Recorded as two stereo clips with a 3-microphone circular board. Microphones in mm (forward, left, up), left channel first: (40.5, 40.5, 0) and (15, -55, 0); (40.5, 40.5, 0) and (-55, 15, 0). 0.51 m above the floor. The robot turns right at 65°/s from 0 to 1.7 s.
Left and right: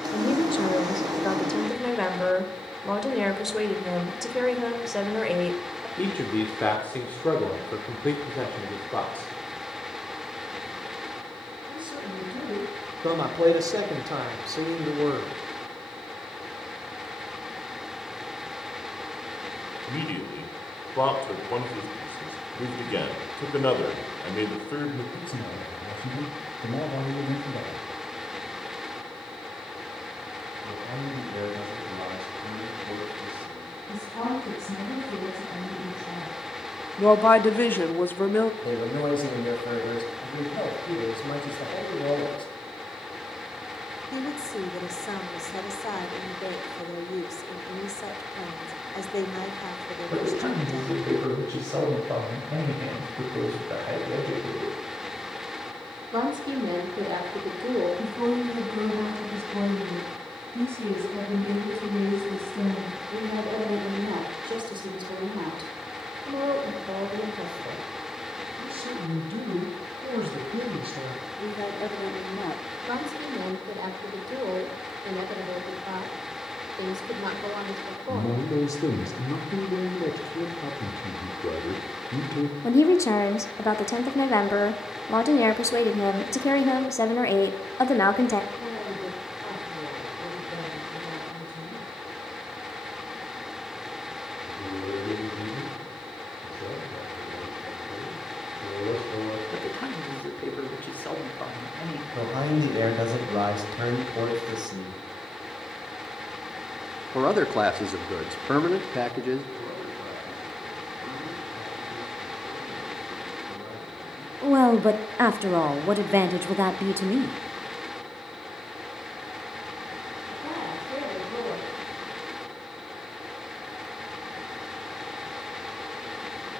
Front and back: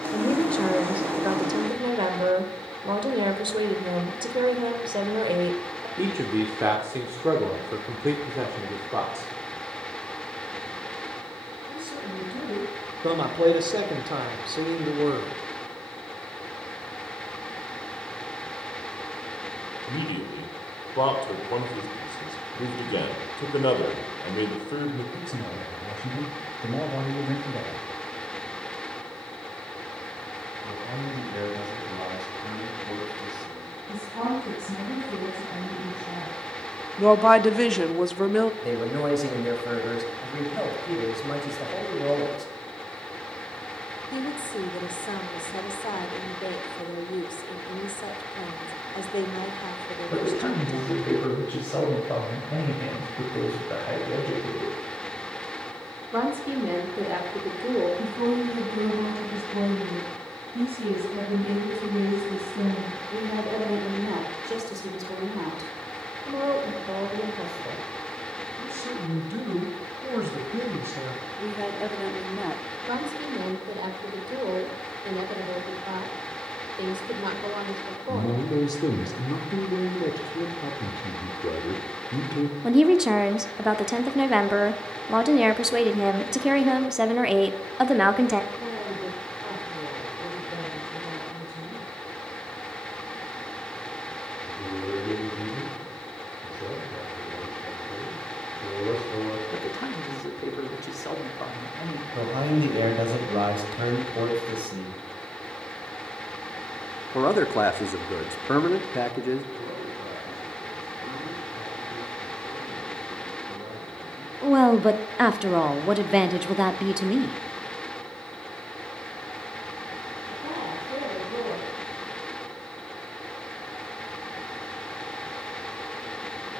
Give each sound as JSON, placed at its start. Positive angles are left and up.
{"t": 0.1, "sound": "a woman speaking", "azimuth_deg": 65, "distance_m": 1.7}
{"t": 6.0, "sound": "a man speaking", "azimuth_deg": 140, "distance_m": 1.3}
{"t": 11.7, "sound": "a man speaking", "azimuth_deg": -140, "distance_m": 4.0}
{"t": 13.0, "sound": "a man speaking", "azimuth_deg": -145, "distance_m": 1.1}
{"t": 19.9, "sound": "a man speaking", "azimuth_deg": 10, "distance_m": 2.0}
{"t": 25.1, "sound": "a man speaking", "azimuth_deg": 95, "distance_m": 2.5}
{"t": 30.6, "sound": "a man speaking", "azimuth_deg": -120, "distance_m": 4.0}
{"t": 33.9, "sound": "a woman speaking", "azimuth_deg": 135, "distance_m": 4.5}
{"t": 37.0, "sound": "a woman speaking", "azimuth_deg": 90, "distance_m": 0.7}
{"t": 38.6, "sound": "a man speaking", "azimuth_deg": 105, "distance_m": 3.0}
{"t": 44.1, "sound": "a woman speaking", "azimuth_deg": 30, "distance_m": 1.1}
{"t": 50.1, "sound": "a man speaking", "azimuth_deg": -50, "distance_m": 3.0}
{"t": 56.1, "sound": "a woman speaking", "azimuth_deg": -105, "distance_m": 1.6}
{"t": 58.0, "sound": "a woman speaking", "azimuth_deg": -170, "distance_m": 3.5}
{"t": 63.1, "sound": "a woman speaking", "azimuth_deg": -120, "distance_m": 1.9}
{"t": 66.3, "sound": "a woman speaking", "azimuth_deg": -110, "distance_m": 1.8}
{"t": 68.6, "sound": "a man speaking", "azimuth_deg": -100, "distance_m": 2.0}
{"t": 71.4, "sound": "a woman speaking", "azimuth_deg": 100, "distance_m": 1.3}
{"t": 72.9, "sound": "a woman speaking", "azimuth_deg": -140, "distance_m": 2.0}
{"t": 78.1, "sound": "a man speaking", "azimuth_deg": 35, "distance_m": 1.5}
{"t": 82.6, "sound": "a woman speaking", "azimuth_deg": 115, "distance_m": 1.0}
{"t": 88.5, "sound": "a woman speaking", "azimuth_deg": 135, "distance_m": 2.0}
{"t": 94.5, "sound": "a man speaking", "azimuth_deg": 100, "distance_m": 3.0}
{"t": 99.5, "sound": "a man speaking", "azimuth_deg": 15, "distance_m": 1.2}
{"t": 102.2, "sound": "a man speaking", "azimuth_deg": -145, "distance_m": 2.5}
{"t": 107.1, "sound": "a man speaking", "azimuth_deg": -30, "distance_m": 0.8}
{"t": 109.5, "sound": "a man speaking", "azimuth_deg": -175, "distance_m": 5.5}
{"t": 114.4, "sound": "a woman speaking", "azimuth_deg": -95, "distance_m": 0.7}
{"t": 120.3, "sound": "a woman speaking", "azimuth_deg": 170, "distance_m": 7.5}